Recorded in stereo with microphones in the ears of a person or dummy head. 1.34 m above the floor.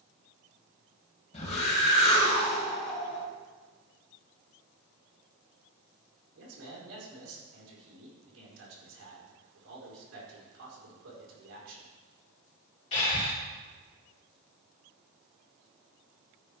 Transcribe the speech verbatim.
Yes, man, yes, miss, answered he, again touching his hat, with all the respect he could possibly put into the action.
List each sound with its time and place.
1.3 s a whoosh: 35° left (ahead or behind), 2.5 m
6.3 s a man speaking: 75° right (ahead or behind), 4 m
12.9 s breathing: 35° left (ahead or behind), 3.5 m